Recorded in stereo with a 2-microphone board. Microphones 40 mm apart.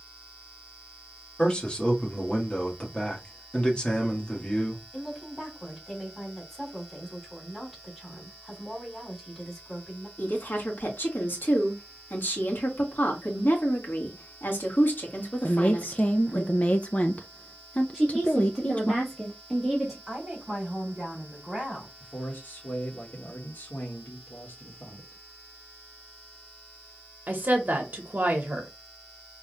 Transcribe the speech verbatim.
Ursus opened the window at the back and examined the view. In looking backward, they may find that several things which were not the charm have more reality to this groping man. Edith had her pet chickens, too, and she and her papa could never agree as to whose chickens were the, the finest. The maids came and the maids went, and she to Billy to fill a basket and gave it to... I make my home down in the ground. The forest swayed like an ardent swain deep lost in thought. I said that to quiet her.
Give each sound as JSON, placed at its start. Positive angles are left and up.
{"t": 1.4, "sound": "a man speaking", "side_deg": 30, "distance_m": 1.6}
{"t": 4.9, "sound": "a woman speaking", "side_deg": 5, "distance_m": 3.5}
{"t": 10.2, "sound": "a woman speaking", "side_deg": 65, "distance_m": 1.7}
{"t": 15.4, "sound": "a woman speaking", "side_deg": 35, "distance_m": 0.6}
{"t": 17.9, "sound": "a woman speaking", "side_deg": -5, "distance_m": 1.4}
{"t": 20.1, "sound": "a woman speaking", "side_deg": -20, "distance_m": 3.5}
{"t": 22.0, "sound": "a man speaking", "side_deg": 55, "distance_m": 1.4}
{"t": 27.3, "sound": "a woman speaking", "side_deg": -50, "distance_m": 1.2}